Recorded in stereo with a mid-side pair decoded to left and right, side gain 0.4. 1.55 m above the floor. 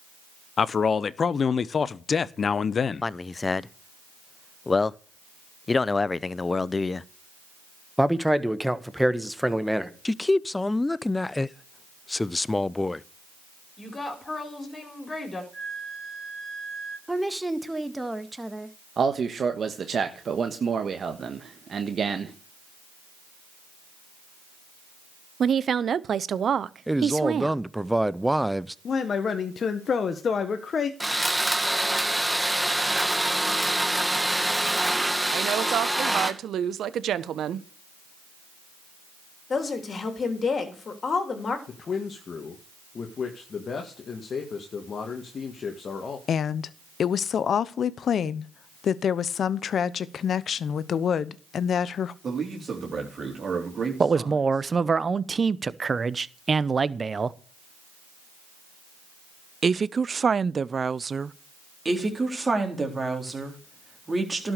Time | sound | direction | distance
0.6 | a man speaking | 50° left | 0.6 m
3.0 | a man speaking | 30° left | 0.6 m
8.0 | a man speaking | straight ahead | 1.3 m
10.1 | a man speaking | 20° left | 0.6 m
13.8 | a woman speaking | 30° left | 4.5 m
15.5 | a flute | 30° right | 5 m
17.1 | a woman speaking | 10° right | 1.6 m
19.0 | a man speaking | 50° right | 1.3 m
25.4 | a woman speaking | 50° right | 0.7 m
26.9 | a man speaking | 5° right | 0.6 m
28.9 | a man speaking | 50° left | 1.3 m
31.0 | sawing | 5° right | 1.9 m
35.3 | a woman speaking | 70° right | 1.0 m
39.5 | a woman speaking | 45° left | 3 m
41.7 | a man speaking | 50° left | 2.0 m
46.3 | a woman speaking | 60° left | 0.8 m
52.2 | a man speaking | 45° right | 3.5 m
54.0 | a man speaking | 35° right | 0.7 m
59.6 | a woman speaking | 40° right | 0.5 m
61.9 | a woman speaking | 25° right | 4 m